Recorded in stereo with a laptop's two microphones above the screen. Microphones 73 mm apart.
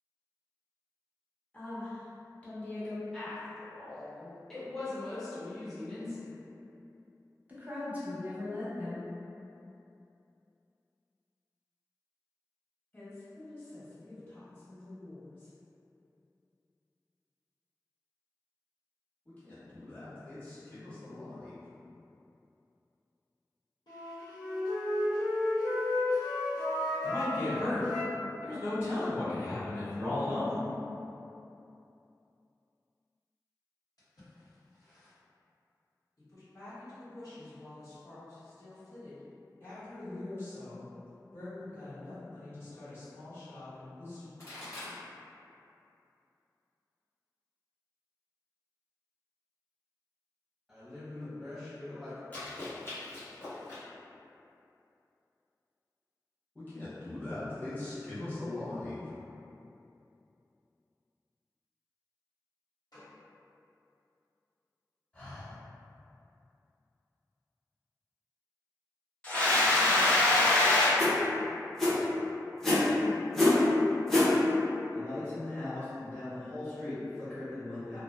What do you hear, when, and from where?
1.5 s a woman speaking: 20° left (ahead or behind), 0.9 m
3.1 s a woman speaking: 5° left (ahead or behind), 0.8 m
7.5 s a woman speaking: 20° right (ahead or behind), 0.8 m
12.9 s a woman speaking: 25° left (ahead or behind), 1.3 m
19.2 s a man speaking: 20° left (ahead or behind), 1.1 m
23.9 s a flute: 75° left (ahead or behind), 1.1 m
27.0 s a man speaking: 45° left (ahead or behind), 1.4 m
34.0 s a splash: 65° left (ahead or behind), 1.1 m
36.2 s a woman speaking: 55° left (ahead or behind), 1.2 m
39.6 s a woman speaking: 40° left (ahead or behind), 1.2 m
44.4 s a pop: 45° left (ahead or behind), 1.4 m
50.7 s a man speaking: 5° right (ahead or behind), 0.8 m
52.3 s running footsteps: 25° left (ahead or behind), 1.1 m; by 53.8 s 40° left (ahead or behind), 1.6 m
56.5 s a man speaking: 25° left (ahead or behind), 0.9 m
62.9 s a gunshot: 70° left (ahead or behind), 1.1 m
65.1 s breathing: 20° left (ahead or behind), 1.2 m
69.2 s a scream: 20° left (ahead or behind), 0.5 m
71.0 s a whoosh: 5° left (ahead or behind), 0.5 m
74.9 s a man speaking: 25° left (ahead or behind), 1.0 m